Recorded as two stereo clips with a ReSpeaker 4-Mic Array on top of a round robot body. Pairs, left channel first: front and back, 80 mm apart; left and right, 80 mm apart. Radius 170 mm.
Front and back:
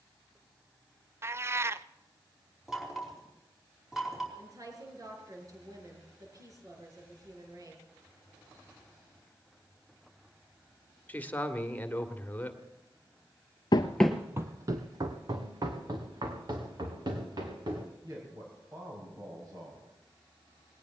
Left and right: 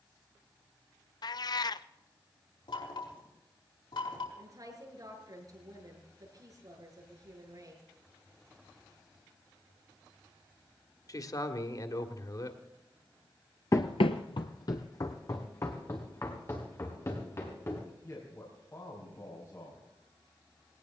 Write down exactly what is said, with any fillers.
Enticing doctrine to women, the peace lovers of the human race. She saw me and opened her lip. Yet what folly balls are.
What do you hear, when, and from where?
1.2 s a cat meowing: 125° left, 0.5 m
2.7 s knocking: 90° left, 4.5 m
4.4 s a woman speaking: 135° right, 6 m
11.1 s a man speaking: 65° left, 2 m
13.7 s running footsteps: 30° left, 0.5 m; by 17.8 s 150° left, 5 m
18.0 s a man speaking: 135° left, 4 m